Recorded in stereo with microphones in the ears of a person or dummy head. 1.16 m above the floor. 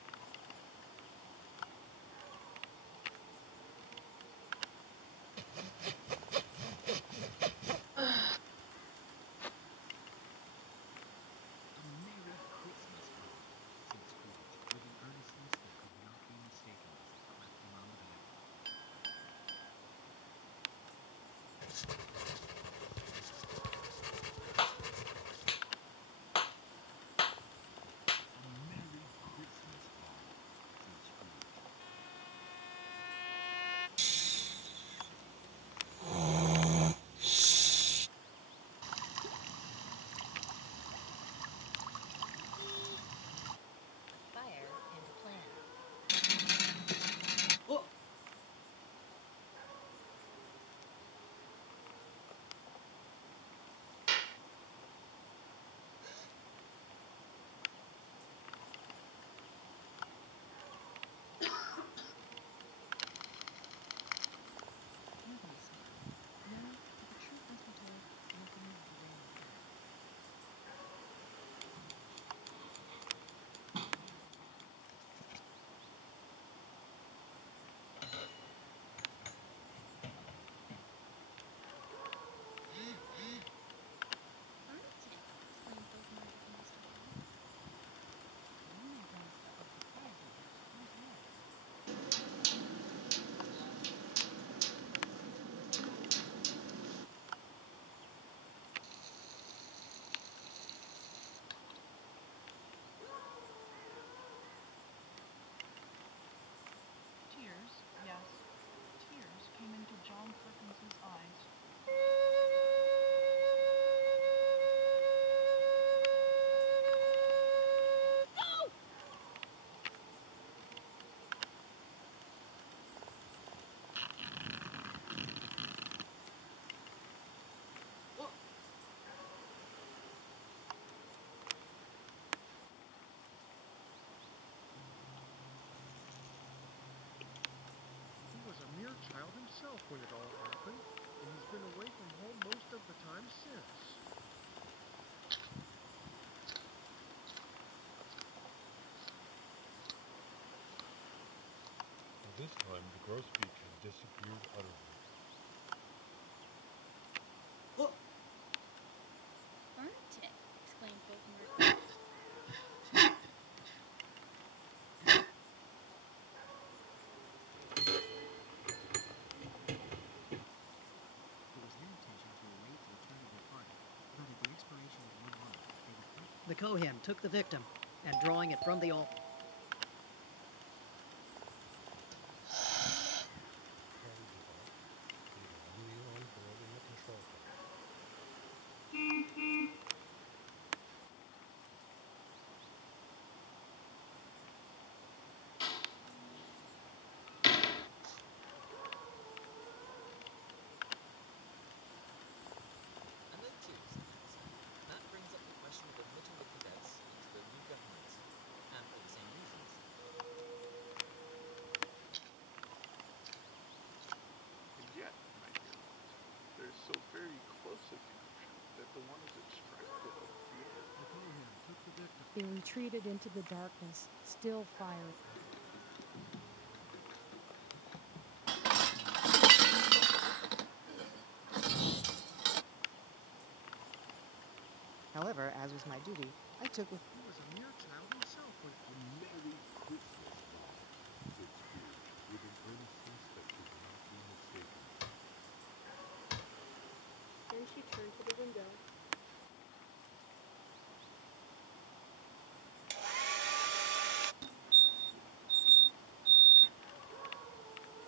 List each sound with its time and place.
5.4 s sawing: 45° right (ahead or behind)
8.0 s breathing: 20° right (ahead or behind)
9.4 s a whoosh: 10° left (ahead or behind)
11.8 s a man speaking: 60° left (ahead or behind)
18.6 s a clink: 25° right (ahead or behind)
21.6 s writing: 75° left (ahead or behind)
24.6 s a clap: 25° left (ahead or behind)
28.3 s a man speaking: 35° left (ahead or behind)
31.8 s a violin: 65° left (ahead or behind)
34.0 s snoring: 35° right (ahead or behind)
38.8 s a bird: 85° right
42.6 s a car horn: 15° left (ahead or behind)
44.1 s a woman speaking: 40° left (ahead or behind)
46.1 s dripping: 45° left (ahead or behind)
47.7 s a shout: 25° left (ahead or behind)
54.1 s a clap: 65° right (ahead or behind)
56.0 s a gasp: 60° right (ahead or behind)
61.4 s a cough: 80° left
63.0 s crumpling: 65° left (ahead or behind)
65.2 s a woman speaking: 85° left
71.6 s scissors: 35° right (ahead or behind)
74.9 s writing: 50° left (ahead or behind)
78.0 s a bell: 40° left (ahead or behind)
82.6 s a phone buzzing: 35° right (ahead or behind)
84.7 s a woman speaking: 80° right
88.7 s a woman speaking: 50° right (ahead or behind)
91.9 s knocking: 80° right
98.8 s a running tap: 75° right (ahead or behind)
101.5 s a splash: 20° left (ahead or behind)
107.3 s a woman speaking: 5° left (ahead or behind)
111.9 s a flute: 50° right (ahead or behind)
118.3 s a shout: 25° left (ahead or behind)
123.9 s tearing paper: 10° right (ahead or behind)
128.2 s a shout: centre (ahead or behind)
134.8 s chewing: 35° left (ahead or behind)
138.3 s a man speaking: 5° left (ahead or behind)
145.3 s chewing: 25° right (ahead or behind)
152.2 s a man speaking: 40° right (ahead or behind)
157.8 s a shout: 55° left (ahead or behind)
159.8 s a woman speaking: 55° right (ahead or behind)
161.6 s a dog barking: 60° right (ahead or behind)
167.5 s a bell: 45° right (ahead or behind)
171.6 s a man speaking: 70° left (ahead or behind)
176.5 s a man speaking: 65° left (ahead or behind)
178.1 s a doorbell: 50° right (ahead or behind)
182.1 s a hiss: 80° right
184.0 s a man speaking: 50° right (ahead or behind)
188.9 s a car horn: 85° left
195.6 s a door slam: 25° left (ahead or behind)
198.0 s tearing paper: 70° right (ahead or behind)
203.3 s a man speaking: 65° right (ahead or behind)
210.0 s a clink: 35° right (ahead or behind)
212.1 s chewing: 60° right (ahead or behind)
214.8 s a man speaking: 10° right (ahead or behind)
221.0 s a man speaking: 90° left
222.3 s a woman speaking: 15° right (ahead or behind)
225.2 s singing: 90° left
228.5 s dishes clattering: 65° right (ahead or behind)
231.6 s a whoosh: 30° left (ahead or behind)
235.1 s a man speaking: 20° right (ahead or behind)
237.1 s a man speaking: 80° left
238.9 s a man speaking: 50° left (ahead or behind)
245.0 s an alarm clock: 75° left (ahead or behind)
247.5 s a woman speaking: 55° left (ahead or behind)
252.9 s a hair dryer: 55° right (ahead or behind)
254.4 s a fire alarm: 70° right (ahead or behind)